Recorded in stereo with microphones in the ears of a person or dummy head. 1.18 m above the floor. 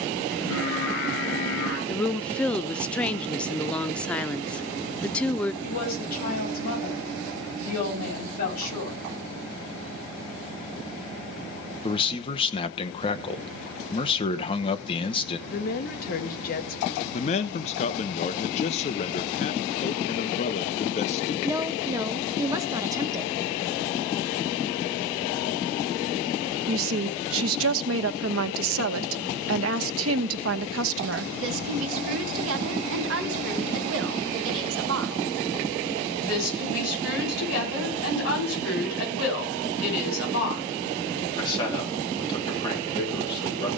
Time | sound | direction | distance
0.3 | singing | 70° left (ahead or behind) | 6 m
1.9 | a woman speaking | 5° left (ahead or behind) | 0.7 m
5.6 | a woman speaking | 55° left (ahead or behind) | 6.5 m
11.8 | a man speaking | 30° left (ahead or behind) | 0.9 m
15.5 | a woman speaking | 50° left (ahead or behind) | 1.2 m
17.1 | a man speaking | 35° left (ahead or behind) | 0.5 m
21.4 | a woman speaking | 15° right (ahead or behind) | 1.1 m
26.7 | a woman speaking | 75° right (ahead or behind) | 1.1 m
31.4 | a woman speaking | 75° right (ahead or behind) | 1.9 m
36.2 | a woman speaking | 70° left (ahead or behind) | 6.5 m
41.4 | a man speaking | 25° left (ahead or behind) | 4.5 m